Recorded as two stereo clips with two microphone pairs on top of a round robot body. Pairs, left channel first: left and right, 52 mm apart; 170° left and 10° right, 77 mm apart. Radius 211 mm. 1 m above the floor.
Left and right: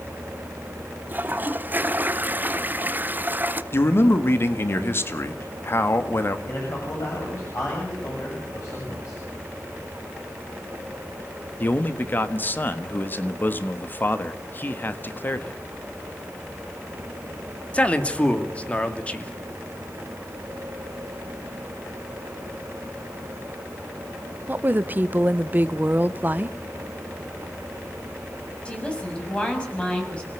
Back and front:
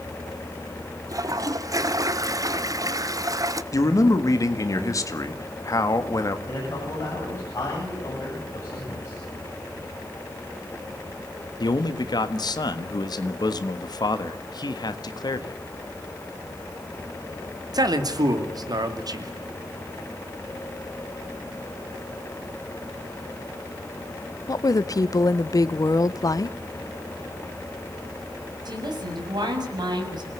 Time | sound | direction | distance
1.1 | a toilet flushing | 35° right | 1.3 m
3.7 | a man speaking | 125° left | 2.0 m
6.5 | a man speaking | 115° left | 8 m
11.6 | a man speaking | 140° left | 1.6 m
17.7 | a man speaking | 25° left | 2.5 m
24.5 | a woman speaking | 150° right | 0.8 m
28.6 | a woman speaking | 20° left | 7 m